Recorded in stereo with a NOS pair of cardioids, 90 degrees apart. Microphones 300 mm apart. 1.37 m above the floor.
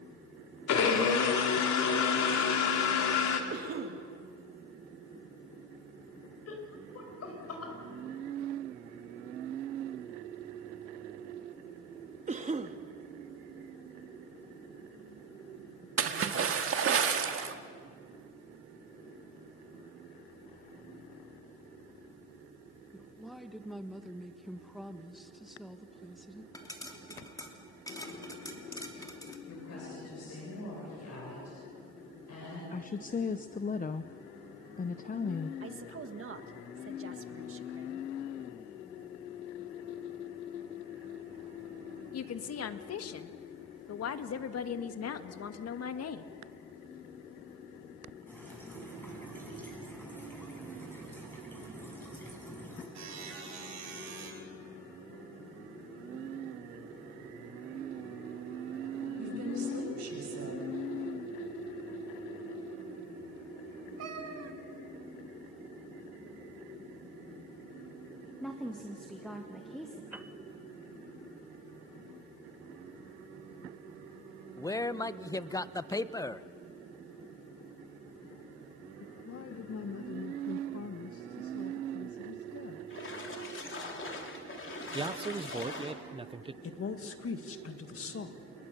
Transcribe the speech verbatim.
Why did my mother make him promise to sell the place at it? I should say a stiletto, an Italian. I suppose not, said Jasper in chagrin. You can see I'm fishing, but why does everybody in these mountains want to know my name? Nothing seems to be going for my cases. Where might you have got the paper? Why did my mother make me promise to sell the place instead? The officer's voice, yet nothing to... It won't screech under the saw.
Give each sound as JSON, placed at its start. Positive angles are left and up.
{"t": 0.7, "sound": "a blender", "azimuth_deg": 65, "distance_m": 2.5}
{"t": 3.5, "sound": "a cough", "azimuth_deg": -55, "distance_m": 2.5}
{"t": 6.5, "sound": "laughter", "azimuth_deg": 55, "distance_m": 6.0}
{"t": 12.3, "sound": "a cough", "azimuth_deg": -25, "distance_m": 1.8}
{"t": 16.0, "sound": "a splash", "azimuth_deg": -50, "distance_m": 1.9}
{"t": 22.9, "sound": "a woman speaking", "azimuth_deg": 0, "distance_m": 1.7}
{"t": 26.5, "sound": "a pop", "azimuth_deg": 10, "distance_m": 3.0}
{"t": 29.5, "sound": "a woman speaking", "azimuth_deg": 55, "distance_m": 7.0}
{"t": 32.7, "sound": "a woman speaking", "azimuth_deg": 25, "distance_m": 0.7}
{"t": 35.6, "sound": "a woman speaking", "azimuth_deg": -45, "distance_m": 1.9}
{"t": 42.1, "sound": "a woman speaking", "azimuth_deg": 55, "distance_m": 1.5}
{"t": 48.3, "sound": "dripping", "azimuth_deg": 5, "distance_m": 7.0}
{"t": 53.0, "sound": "a buzzer", "azimuth_deg": -65, "distance_m": 7.0}
{"t": 59.2, "sound": "a woman speaking", "azimuth_deg": -60, "distance_m": 7.0}
{"t": 64.0, "sound": "a cat meowing", "azimuth_deg": -60, "distance_m": 2.5}
{"t": 68.4, "sound": "a woman speaking", "azimuth_deg": 0, "distance_m": 1.9}
{"t": 70.1, "sound": "a piano", "azimuth_deg": -5, "distance_m": 1.1}
{"t": 74.6, "sound": "a man speaking", "azimuth_deg": 10, "distance_m": 0.7}
{"t": 79.0, "sound": "a woman speaking", "azimuth_deg": 50, "distance_m": 1.2}
{"t": 82.9, "sound": "a splash", "azimuth_deg": 40, "distance_m": 3.0}
{"t": 84.9, "sound": "a man speaking", "azimuth_deg": -20, "distance_m": 0.7}
{"t": 86.6, "sound": "a woman speaking", "azimuth_deg": 45, "distance_m": 1.9}